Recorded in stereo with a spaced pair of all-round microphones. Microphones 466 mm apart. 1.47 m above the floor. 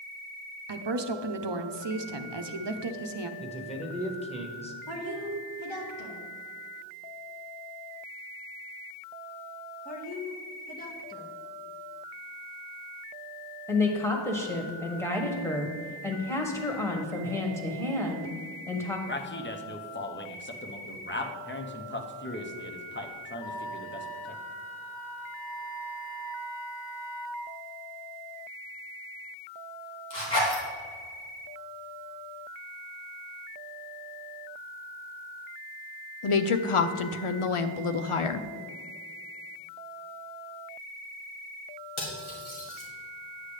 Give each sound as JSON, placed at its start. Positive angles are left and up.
{"t": 0.7, "sound": "a woman speaking", "side_deg": -60, "distance_m": 0.7}
{"t": 3.4, "sound": "a man speaking", "side_deg": 10, "distance_m": 1.2}
{"t": 4.9, "sound": "a woman speaking", "side_deg": 65, "distance_m": 2.0}
{"t": 9.8, "sound": "a woman speaking", "side_deg": 15, "distance_m": 1.3}
{"t": 13.7, "sound": "a woman speaking", "side_deg": 5, "distance_m": 1.3}
{"t": 19.1, "sound": "a man speaking", "side_deg": 25, "distance_m": 0.9}
{"t": 23.4, "sound": "a flute", "side_deg": 55, "distance_m": 2.0}
{"t": 30.1, "sound": "a zipper", "side_deg": 55, "distance_m": 2.5}
{"t": 36.2, "sound": "a woman speaking", "side_deg": 80, "distance_m": 0.6}
{"t": 42.0, "sound": "cutlery clinking", "side_deg": 75, "distance_m": 2.0}